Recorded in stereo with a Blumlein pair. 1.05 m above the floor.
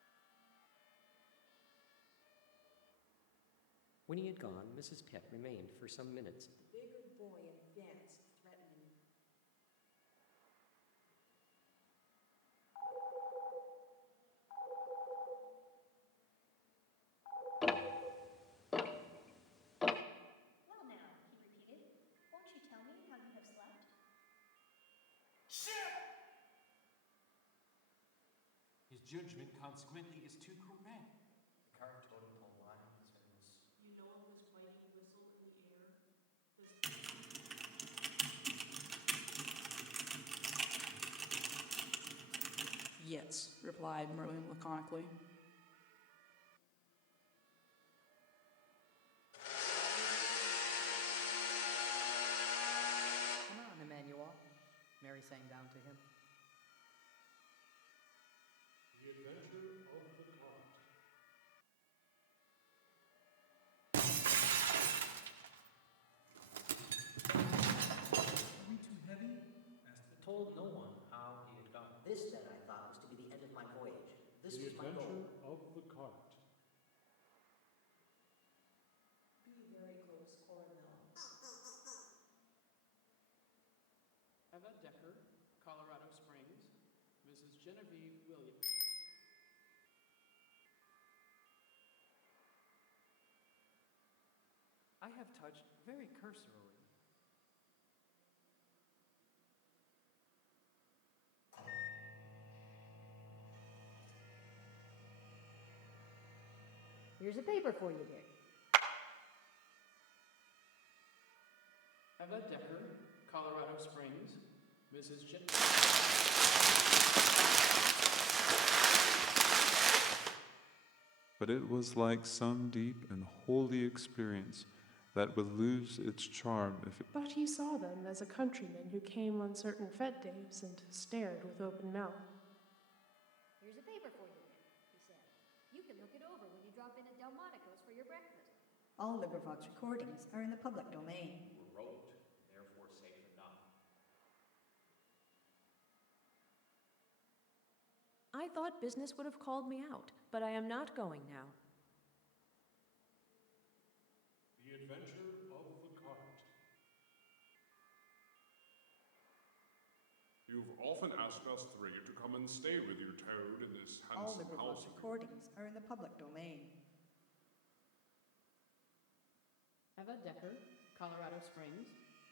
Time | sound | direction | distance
4.1 | a man speaking | 50° left | 0.7 m
6.6 | a woman speaking | 50° left | 3 m
12.8 | a phone ringing | 55° left | 6.5 m
17.6 | ticking | 15° left | 0.8 m
20.7 | a woman speaking | 65° left | 5.5 m
25.5 | a shout | 40° left | 3.5 m
28.9 | a man speaking | 10° left | 2.5 m
31.7 | a man speaking | 65° left | 5.5 m
33.8 | a woman speaking | 65° right | 3.5 m
36.8 | typing on a keyboard | 15° right | 1.2 m
43.0 | a woman speaking | 10° left | 1.2 m
49.3 | a blender | 55° left | 5 m
53.5 | a man speaking | 30° right | 1.3 m
58.9 | a man speaking | 65° right | 3 m
63.9 | breaking glass | 65° right | 1.1 m
68.6 | a man speaking | 50° left | 5.5 m
70.1 | a man speaking | 60° left | 4 m
72.0 | a man speaking | 60° left | 4 m
74.5 | a man speaking | 35° left | 1.2 m
79.4 | a woman speaking | 65° left | 5 m
81.2 | laughter | 65° left | 3 m
84.5 | a woman speaking | 45° left | 2.5 m
88.6 | a bicycle bell | 20° left | 2.5 m
95.0 | a man speaking | 40° left | 1.3 m
101.5 | a microwave | 60° left | 4.5 m
107.2 | a woman speaking | 40° left | 0.7 m
108.7 | a clap | 45° right | 0.7 m
112.2 | a woman speaking | 65° left | 2.5 m
115.5 | crumpling | 20° right | 0.9 m
121.4 | a man speaking | 10° left | 0.5 m
127.1 | a woman speaking | 10° right | 1.2 m
133.6 | a woman speaking | 45° right | 1.9 m
139.0 | a woman speaking | 35° left | 1.5 m
141.4 | a man speaking | 50° left | 3.5 m
148.3 | a woman speaking | straight ahead | 0.8 m
154.6 | a man speaking | 60° left | 4 m
160.5 | a man speaking | 70° right | 0.9 m
164.1 | a woman speaking | 10° left | 1.8 m
170.0 | a woman speaking | 55° left | 0.8 m